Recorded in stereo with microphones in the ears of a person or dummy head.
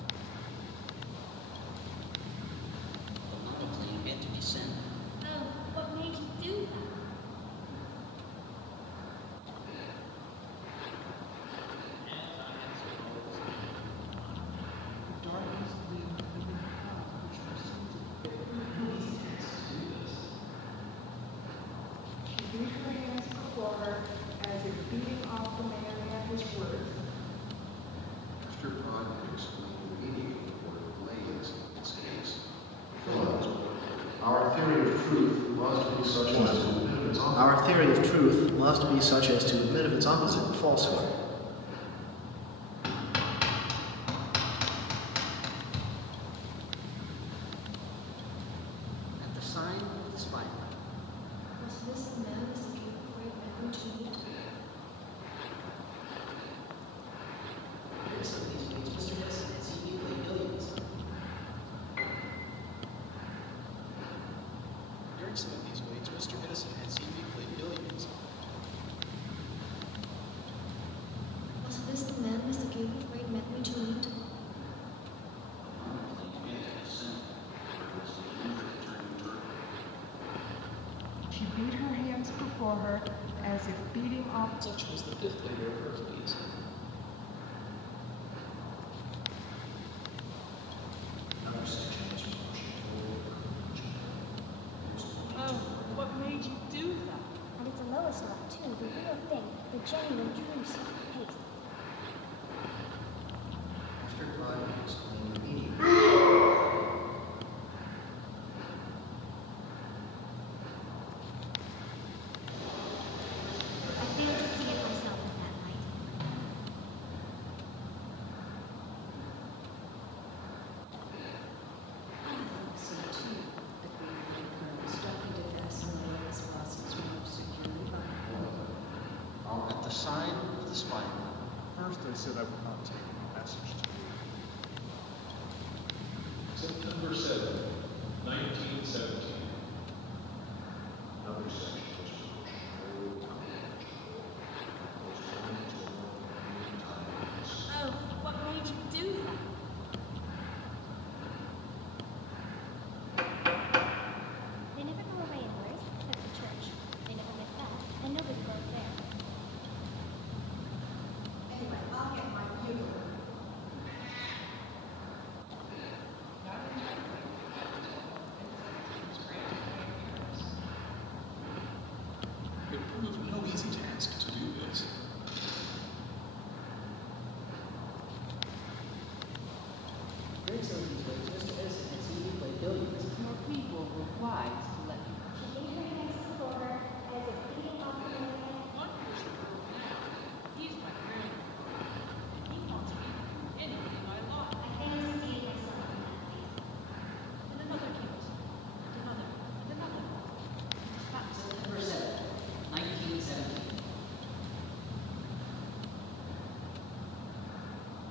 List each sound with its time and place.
3.3 s a man speaking: 50° right (ahead or behind), 1.3 m
5.2 s a woman speaking: 45° right (ahead or behind), 1.0 m
12.0 s a man speaking: 15° left (ahead or behind), 3.5 m
15.1 s a woman speaking: 60° right (ahead or behind), 1.5 m
18.2 s a man speaking: 50° right (ahead or behind), 2.5 m
22.3 s a woman speaking: 10° right (ahead or behind), 2.5 m
28.4 s a man speaking: 70° right (ahead or behind), 2.5 m
33.0 s a man speaking: 55° right (ahead or behind), 4 m
36.3 s a man speaking: 50° right (ahead or behind), 1.7 m
42.8 s hammering: 5° right (ahead or behind), 2.5 m
49.2 s a man speaking: 75° right (ahead or behind), 1.0 m
51.6 s a woman speaking: 55° right (ahead or behind), 2.5 m
58.1 s a man speaking: 85° right, 3.5 m
62.0 s a piano: 15° left (ahead or behind), 3 m
65.2 s a man speaking: 5° left (ahead or behind), 1.7 m
71.6 s a woman speaking: 5° right (ahead or behind), 2.0 m
75.6 s a man speaking: 20° right (ahead or behind), 5 m
81.3 s a woman speaking: 35° left (ahead or behind), 0.7 m
84.6 s a man speaking: 25° left (ahead or behind), 3.5 m
91.3 s a man speaking: 75° right (ahead or behind), 2.0 m
95.3 s a woman speaking: 5° right (ahead or behind), 0.9 m
97.6 s a woman speaking: 40° left (ahead or behind), 0.6 m
104.0 s a man speaking: 60° right (ahead or behind), 3 m
105.8 s a scream: 70° right (ahead or behind), 3.5 m
112.5 s frying: 50° right (ahead or behind), 1.9 m
114.0 s a woman speaking: 75° right (ahead or behind), 1.2 m
116.2 s a snare drum: 35° right (ahead or behind), 1.9 m
122.2 s a woman speaking: 60° right (ahead or behind), 1.1 m
128.2 s a man speaking: 25° right (ahead or behind), 3.5 m
129.7 s a man speaking: centre (ahead or behind), 2 m
131.6 s a man speaking: 50° left (ahead or behind), 0.5 m
136.6 s a man speaking: 60° right (ahead or behind), 2.5 m
141.2 s a man speaking: 5° right (ahead or behind), 2 m
147.7 s a woman speaking: 10° right (ahead or behind), 1.2 m
153.2 s knocking: 20° right (ahead or behind), 0.8 m
154.8 s a woman speaking: 40° right (ahead or behind), 0.6 m
161.5 s a woman speaking: 75° right (ahead or behind), 4 m
163.8 s a cat meowing: 55° right (ahead or behind), 1.2 m
166.4 s a woman speaking: 10° right (ahead or behind), 4.5 m
172.7 s a man speaking: 25° right (ahead or behind), 2 m
175.2 s a dropped coin: 35° right (ahead or behind), 3 m
180.5 s a man speaking: 15° right (ahead or behind), 1.2 m
183.2 s a woman speaking: 10° right (ahead or behind), 0.7 m
185.3 s a woman speaking: 30° right (ahead or behind), 1.8 m
188.6 s a woman speaking: 65° right (ahead or behind), 1.3 m
194.6 s a woman speaking: 55° right (ahead or behind), 4.5 m
197.5 s a woman speaking: 70° right (ahead or behind), 1.6 m
201.3 s a man speaking: 15° right (ahead or behind), 3.5 m